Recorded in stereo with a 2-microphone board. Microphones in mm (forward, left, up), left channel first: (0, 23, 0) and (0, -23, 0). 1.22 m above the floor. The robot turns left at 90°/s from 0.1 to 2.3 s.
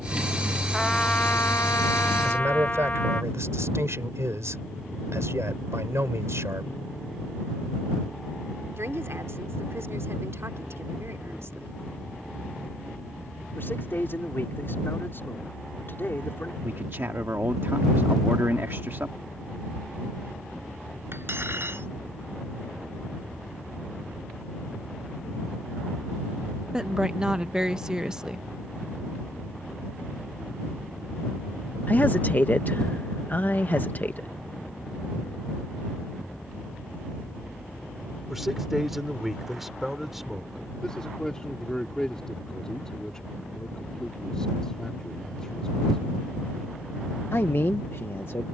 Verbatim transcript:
As a matter of fact, however, this distinction is, as yet, by no means sharp. During his absence, the prisoners had been talking together very earnestly. For six days in the week, they spouted smoke. Today, the first... We could chat over old times. I'll order an extra supper. Benton-Bright nodded very seriously. I hesitated. I hesitated. For six days in the week, they spouted smoke. This is a question of the very greatest difficulty, to which no completely satisfactory answer is possible. I mean, she answered,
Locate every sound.
0.7 s a trumpet: straight behind; by 3.2 s 40° left
2.2 s a man speaking: 70° right (ahead or behind); by 6.7 s 80° right
8.8 s a woman speaking: 70° right (ahead or behind)
13.6 s a man speaking: 50° left (ahead or behind)
16.6 s a man speaking: 60° right (ahead or behind)
21.1 s cutlery clinking: 60° right (ahead or behind)
26.7 s a woman speaking: 15° right (ahead or behind)
31.9 s a woman speaking: 40° left (ahead or behind)
38.3 s a man speaking: 5° right (ahead or behind)
40.8 s a man speaking: 15° left (ahead or behind)
47.3 s a man speaking: 55° left (ahead or behind)